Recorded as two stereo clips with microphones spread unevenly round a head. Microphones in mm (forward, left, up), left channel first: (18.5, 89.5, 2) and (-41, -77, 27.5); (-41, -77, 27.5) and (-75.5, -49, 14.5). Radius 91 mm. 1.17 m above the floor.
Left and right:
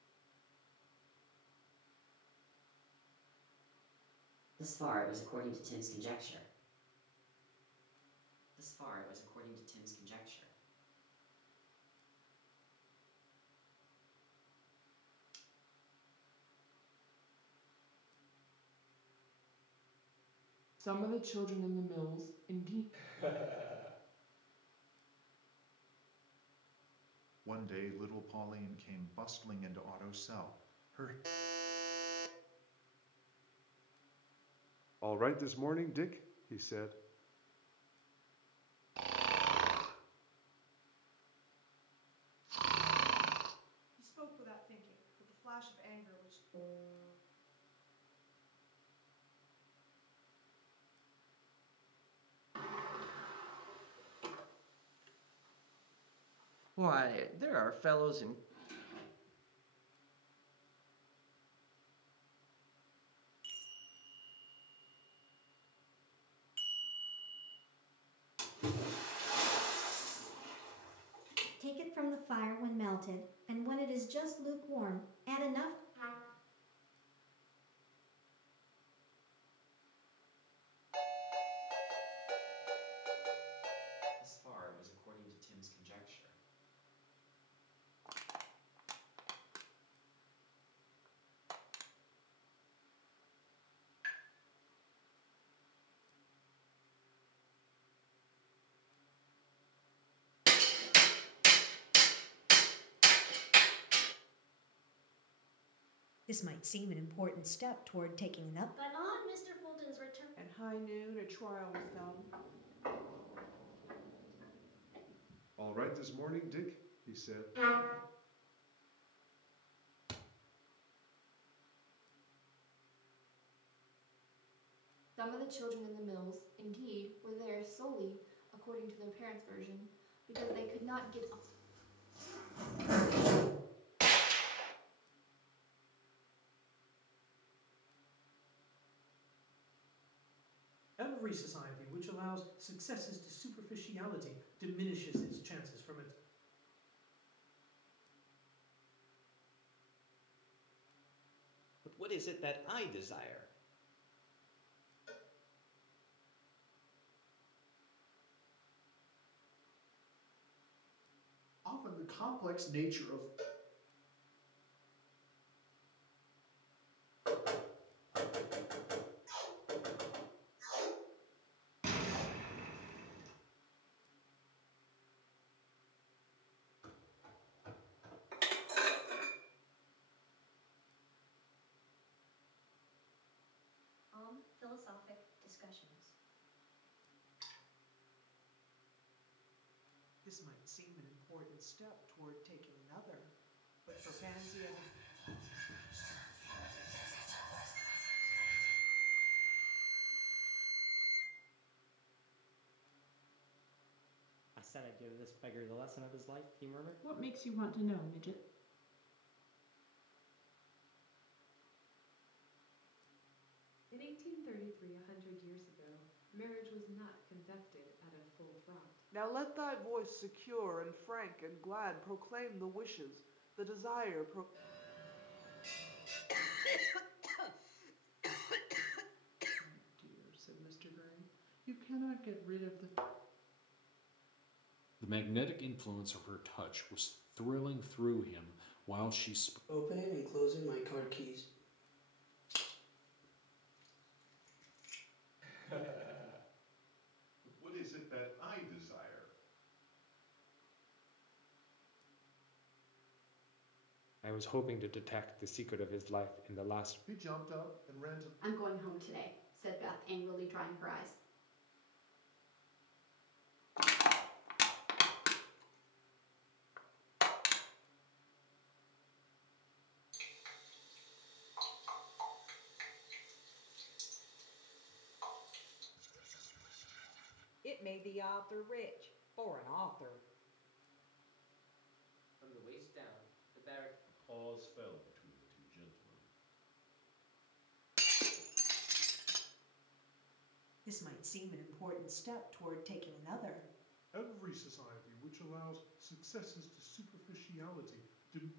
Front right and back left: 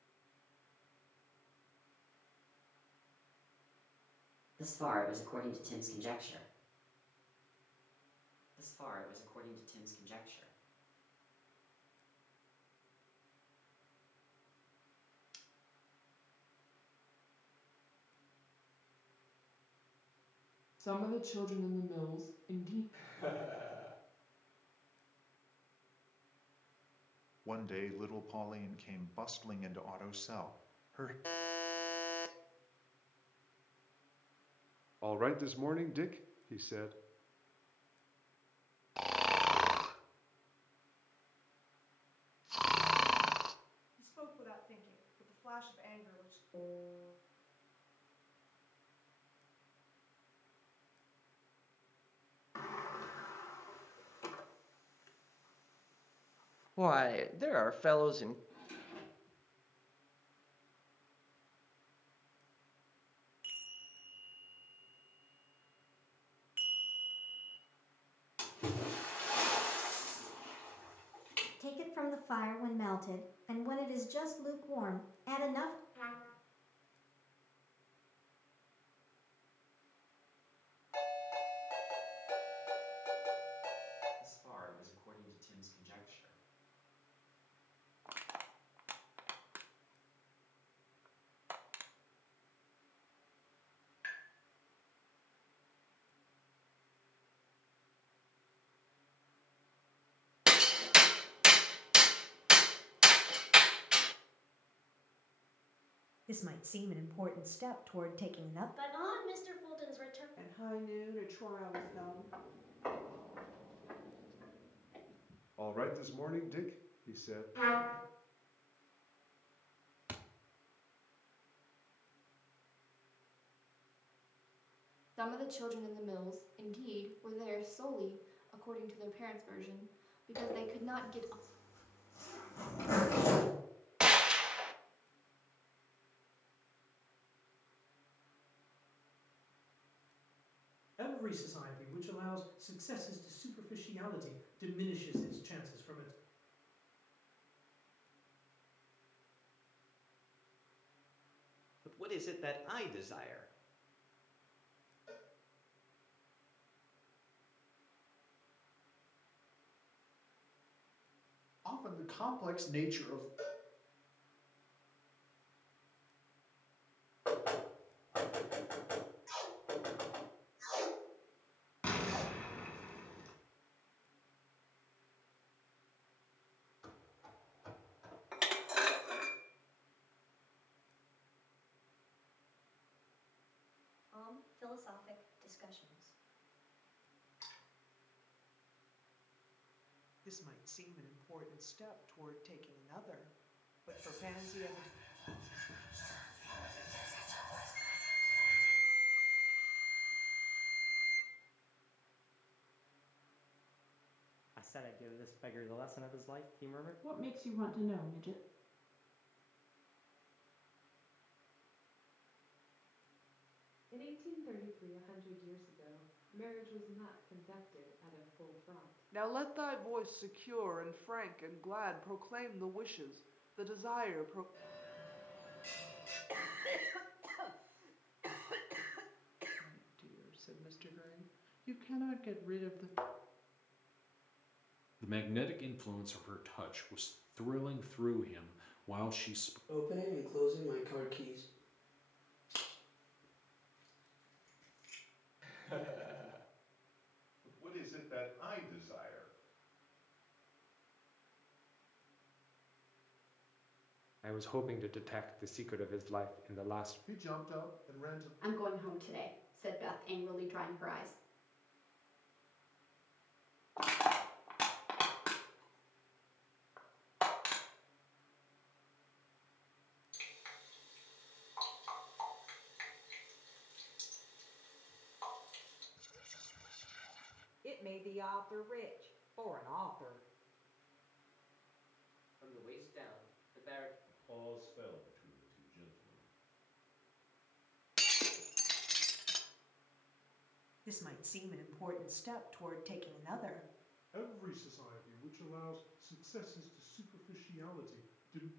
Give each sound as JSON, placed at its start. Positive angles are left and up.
{"t": 4.6, "sound": "a man speaking", "azimuth_deg": -165, "distance_m": 3.0}
{"t": 8.6, "sound": "a man speaking", "azimuth_deg": -85, "distance_m": 2.5}
{"t": 15.3, "sound": "scissors", "azimuth_deg": -130, "distance_m": 1.7}
{"t": 20.8, "sound": "a woman speaking", "azimuth_deg": -30, "distance_m": 1.4}
{"t": 22.9, "sound": "laughter", "azimuth_deg": -55, "distance_m": 4.0}
{"t": 27.4, "sound": "a man speaking", "azimuth_deg": -120, "distance_m": 1.0}
{"t": 31.2, "sound": "a buzzer", "azimuth_deg": -90, "distance_m": 0.7}
{"t": 35.0, "sound": "a man speaking", "azimuth_deg": 135, "distance_m": 0.5}
{"t": 39.0, "sound": "snoring", "azimuth_deg": -140, "distance_m": 0.6}
{"t": 44.0, "sound": "a woman speaking", "azimuth_deg": -85, "distance_m": 2.5}
{"t": 46.5, "sound": "a piano", "azimuth_deg": -95, "distance_m": 1.8}
{"t": 52.5, "sound": "a sliding door", "azimuth_deg": -40, "distance_m": 0.7}
{"t": 56.8, "sound": "a woman speaking", "azimuth_deg": -115, "distance_m": 0.6}
{"t": 58.5, "sound": "a drawer", "azimuth_deg": -100, "distance_m": 4.5}
{"t": 63.4, "sound": "a chime", "azimuth_deg": -170, "distance_m": 0.8}
{"t": 68.4, "sound": "a splash", "azimuth_deg": -90, "distance_m": 4.5}
{"t": 71.6, "sound": "a woman speaking", "azimuth_deg": -55, "distance_m": 0.9}
{"t": 76.0, "sound": "a trumpet", "azimuth_deg": -90, "distance_m": 1.1}
{"t": 80.9, "sound": "a ringtone", "azimuth_deg": -30, "distance_m": 3.0}
{"t": 84.2, "sound": "a man speaking", "azimuth_deg": -60, "distance_m": 4.0}
{"t": 88.0, "sound": "crushing", "azimuth_deg": 175, "distance_m": 0.6}
{"t": 94.0, "sound": "tapping", "azimuth_deg": -85, "distance_m": 3.5}
{"t": 100.5, "sound": "hammering", "azimuth_deg": -155, "distance_m": 0.6}
{"t": 106.3, "sound": "a woman speaking", "azimuth_deg": 110, "distance_m": 0.7}
{"t": 108.8, "sound": "a woman speaking", "azimuth_deg": -115, "distance_m": 4.0}
{"t": 110.4, "sound": "a woman speaking", "azimuth_deg": -10, "distance_m": 1.4}
{"t": 111.7, "sound": "footsteps", "azimuth_deg": -110, "distance_m": 3.5}
{"t": 115.6, "sound": "a man speaking", "azimuth_deg": -75, "distance_m": 1.2}
{"t": 117.5, "sound": "a trumpet", "azimuth_deg": -45, "distance_m": 2.5}
{"t": 120.1, "sound": "a thud", "azimuth_deg": -165, "distance_m": 0.9}
{"t": 125.2, "sound": "a woman speaking", "azimuth_deg": -140, "distance_m": 2.5}
{"t": 130.3, "sound": "a zipper", "azimuth_deg": -40, "distance_m": 2.5}
{"t": 134.0, "sound": "a gunshot", "azimuth_deg": -140, "distance_m": 0.7}
{"t": 141.0, "sound": "a man speaking", "azimuth_deg": -30, "distance_m": 2.0}
{"t": 145.1, "sound": "a thud", "azimuth_deg": 5, "distance_m": 1.0}
{"t": 151.8, "sound": "a man speaking", "azimuth_deg": 70, "distance_m": 0.8}
{"t": 155.1, "sound": "a cowbell", "azimuth_deg": 50, "distance_m": 1.3}
{"t": 161.7, "sound": "a man speaking", "azimuth_deg": -110, "distance_m": 2.5}
{"t": 163.4, "sound": "a cowbell", "azimuth_deg": -45, "distance_m": 2.0}
{"t": 167.2, "sound": "knocking", "azimuth_deg": -85, "distance_m": 4.5}
{"t": 169.3, "sound": "tape being pulled", "azimuth_deg": -115, "distance_m": 2.0}
{"t": 171.8, "sound": "an explosion", "azimuth_deg": -75, "distance_m": 1.7}
{"t": 176.8, "sound": "running footsteps", "azimuth_deg": -115, "distance_m": 2.5}
{"t": 178.3, "sound": "dishes clattering", "azimuth_deg": -140, "distance_m": 1.6}
{"t": 184.1, "sound": "a woman speaking", "azimuth_deg": -120, "distance_m": 3.5}
{"t": 187.4, "sound": "a splash", "azimuth_deg": -45, "distance_m": 3.0}
{"t": 190.2, "sound": "a woman speaking", "azimuth_deg": -120, "distance_m": 1.6}
{"t": 193.9, "sound": "whispering", "azimuth_deg": -90, "distance_m": 2.5}
{"t": 197.8, "sound": "a flute", "azimuth_deg": -135, "distance_m": 4.5}
{"t": 204.6, "sound": "a man speaking", "azimuth_deg": -65, "distance_m": 0.6}
{"t": 207.0, "sound": "a woman speaking", "azimuth_deg": 60, "distance_m": 1.2}
{"t": 213.9, "sound": "a woman speaking", "azimuth_deg": 35, "distance_m": 1.2}
{"t": 219.1, "sound": "a woman speaking", "azimuth_deg": 165, "distance_m": 0.6}
{"t": 224.5, "sound": "a bell", "azimuth_deg": -80, "distance_m": 3.0}
{"t": 226.3, "sound": "a cough", "azimuth_deg": 95, "distance_m": 0.6}
{"t": 229.6, "sound": "a woman speaking", "azimuth_deg": -110, "distance_m": 1.6}
{"t": 233.0, "sound": "a thud", "azimuth_deg": -60, "distance_m": 1.1}
{"t": 235.0, "sound": "a man speaking", "azimuth_deg": 50, "distance_m": 0.7}
{"t": 239.7, "sound": "keys jangling", "azimuth_deg": -5, "distance_m": 1.2}
{"t": 245.4, "sound": "laughter", "azimuth_deg": -150, "distance_m": 2.5}
{"t": 247.4, "sound": "a man speaking", "azimuth_deg": -80, "distance_m": 4.0}
{"t": 254.2, "sound": "a man speaking", "azimuth_deg": 80, "distance_m": 0.6}
{"t": 257.1, "sound": "a man speaking", "azimuth_deg": -35, "distance_m": 1.1}
{"t": 258.4, "sound": "a woman speaking", "azimuth_deg": -100, "distance_m": 4.5}
{"t": 263.8, "sound": "crushing", "azimuth_deg": 45, "distance_m": 0.7}
{"t": 270.1, "sound": "dripping", "azimuth_deg": -95, "distance_m": 4.0}
{"t": 276.0, "sound": "whispering", "azimuth_deg": -120, "distance_m": 0.5}
{"t": 277.6, "sound": "a woman speaking", "azimuth_deg": 100, "distance_m": 0.6}
{"t": 282.4, "sound": "a man speaking", "azimuth_deg": -85, "distance_m": 3.5}
{"t": 284.1, "sound": "a man speaking", "azimuth_deg": -15, "distance_m": 1.9}
{"t": 288.0, "sound": "breaking glass", "azimuth_deg": -70, "distance_m": 0.7}
{"t": 290.9, "sound": "a woman speaking", "azimuth_deg": -170, "distance_m": 1.8}
{"t": 294.1, "sound": "a man speaking", "azimuth_deg": 0, "distance_m": 1.2}